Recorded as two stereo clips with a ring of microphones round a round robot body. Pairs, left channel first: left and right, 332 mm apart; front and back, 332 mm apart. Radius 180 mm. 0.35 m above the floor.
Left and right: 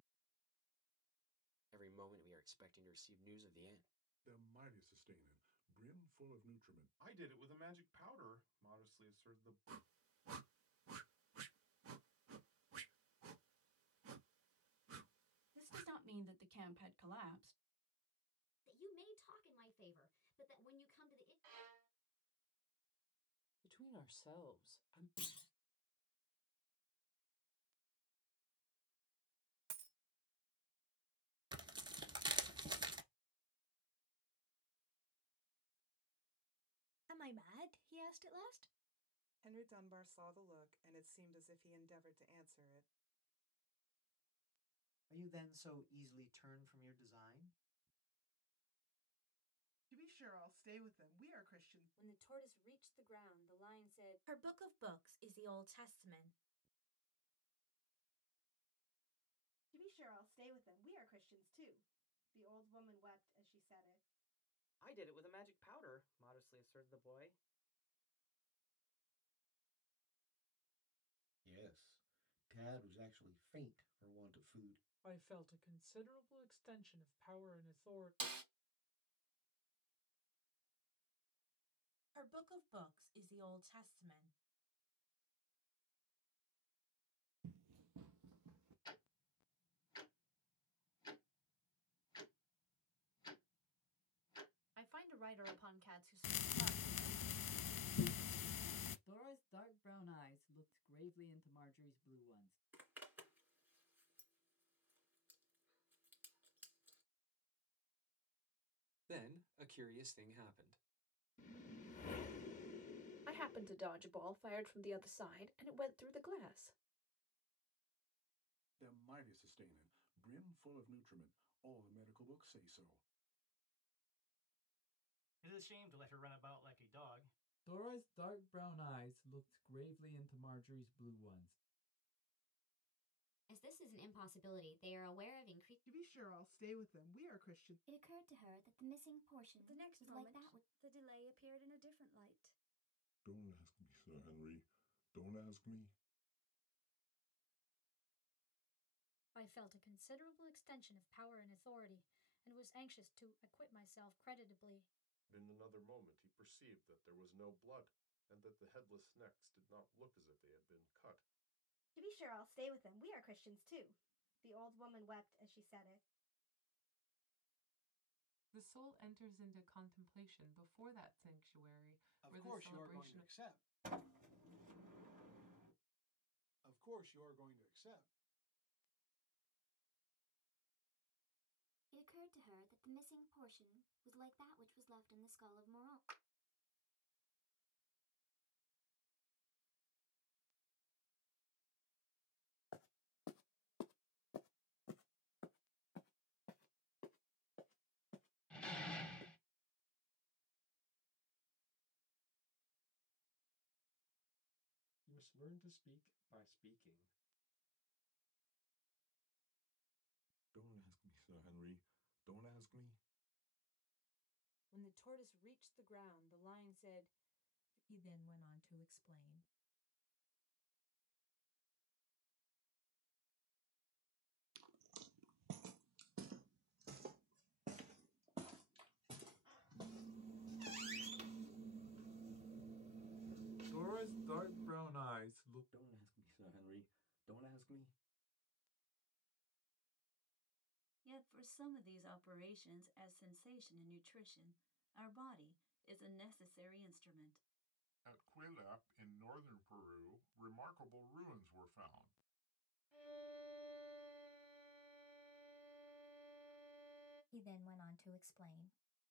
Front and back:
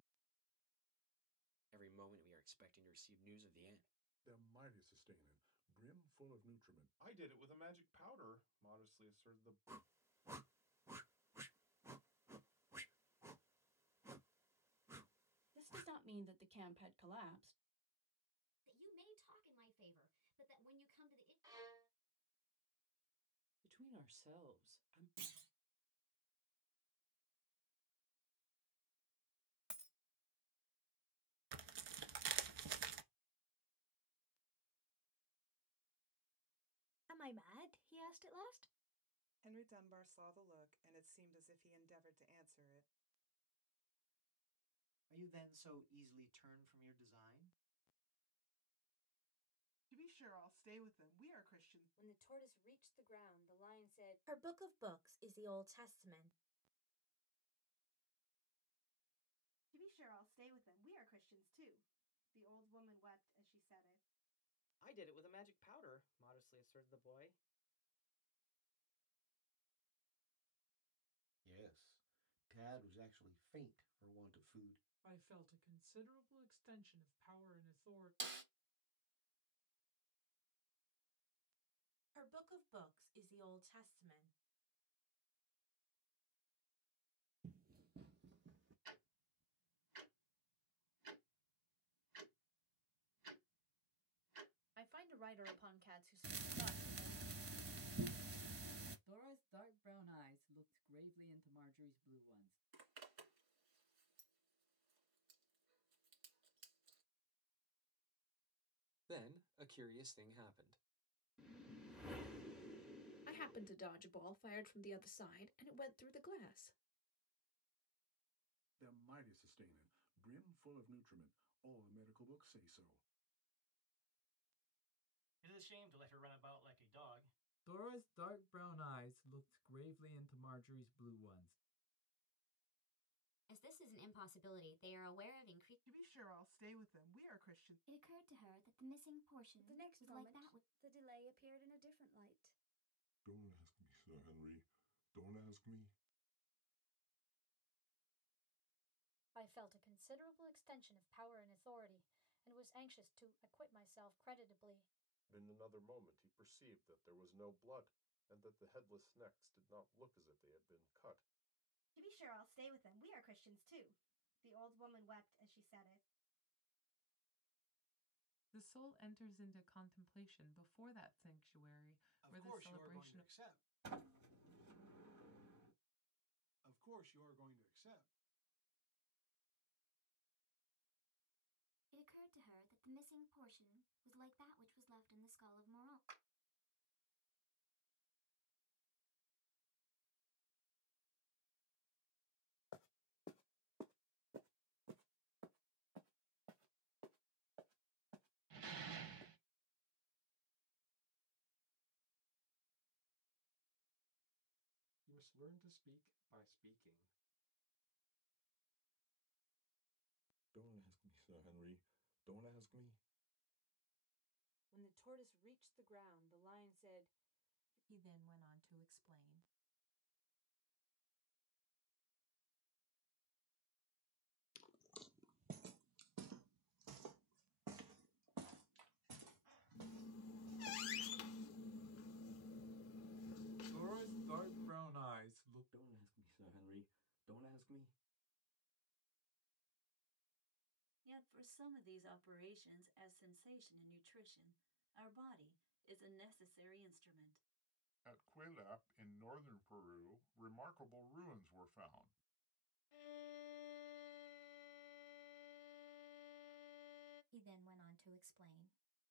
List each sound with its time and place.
1.7 s a man speaking: 155° right, 0.9 m
4.2 s a man speaking: 115° right, 1.3 m
7.0 s a man speaking: 120° right, 1.7 m
9.7 s a whoosh: 100° right, 0.7 m
15.6 s a woman speaking: 115° right, 1.6 m
18.7 s a woman speaking: 155° left, 3 m
21.4 s a violin: 100° right, 1.3 m
23.6 s a woman speaking: 145° left, 0.8 m
25.2 s a clunk: 165° left, 1.3 m
29.7 s a dropped coin: 90° right, 1.3 m
31.5 s tearing paper: 170° right, 1.0 m
37.1 s a woman speaking: 100° right, 0.9 m
39.4 s a woman speaking: 145° right, 1.1 m
45.1 s a man speaking: 170° right, 3 m
49.9 s a woman speaking: 150° right, 2.5 m
52.0 s a woman speaking: 35° left, 1.0 m
54.3 s a woman speaking: 105° right, 1.1 m
59.7 s a woman speaking: 160° right, 2.5 m
64.8 s a man speaking: 15° left, 0.8 m
71.5 s a man speaking: 135° right, 2 m
75.0 s a woman speaking: straight behind, 1.5 m
78.2 s a snare drum: 130° right, 2 m
82.2 s a woman speaking: 165° right, 3 m
87.4 s running footsteps: 115° right, 0.5 m; by 88.8 s 125° right, 1.2 m
88.8 s ticking: 165° left, 2 m
94.8 s a woman speaking: 125° right, 1.8 m
96.2 s a thud: 125° left, 0.9 m
99.1 s a man speaking: 150° left, 2.5 m
102.7 s a zipper: 175° right, 2.5 m
109.1 s a man speaking: 120° right, 1.1 m
111.4 s a whoosh: 95° left, 0.7 m
113.3 s a woman speaking: 10° right, 1.0 m
118.8 s a man speaking: 155° right, 2.0 m
125.4 s a man speaking: 170° right, 3.5 m
127.7 s a man speaking: 25° left, 1.3 m
133.5 s a woman speaking: 20° left, 1.3 m
135.9 s a woman speaking: 155° left, 2.5 m
137.9 s a woman speaking: 160° right, 3 m
139.6 s a woman speaking: 130° right, 1.3 m
143.2 s a man speaking: 150° left, 2 m
149.3 s a woman speaking: 115° left, 1.0 m
155.3 s a man speaking: 105° right, 1.3 m
162.0 s a woman speaking: 175° right, 2.0 m
168.5 s a woman speaking: 90° right, 1.9 m
172.2 s a man speaking: 175° left, 3 m
173.8 s a sliding door: 155° right, 2 m
176.6 s a man speaking: 165° right, 1.8 m
181.9 s a woman speaking: 170° right, 3.5 m
186.1 s a clap: 175° right, 3.5 m
192.7 s footsteps: 40° left, 0.7 m; by 199.3 s 160° left, 3 m
198.5 s a door slam: 175° left, 1.2 m
205.1 s a man speaking: 155° left, 2.5 m
210.5 s a man speaking: 115° right, 1.5 m
214.7 s a woman speaking: 135° left, 1.0 m
217.9 s a woman speaking: 155° left, 2 m
224.6 s footsteps: 65° right, 0.6 m; by 230.8 s 170° right, 3 m
229.8 s a squeak: 25° right, 0.5 m
233.7 s a man speaking: 175° right, 3.5 m
235.7 s a man speaking: 160° right, 2 m
241.1 s a woman speaking: 175° left, 3 m
248.1 s a man speaking: 95° right, 2.0 m
252.9 s a violin: 5° right, 0.7 m
257.3 s a woman speaking: 170° left, 2.5 m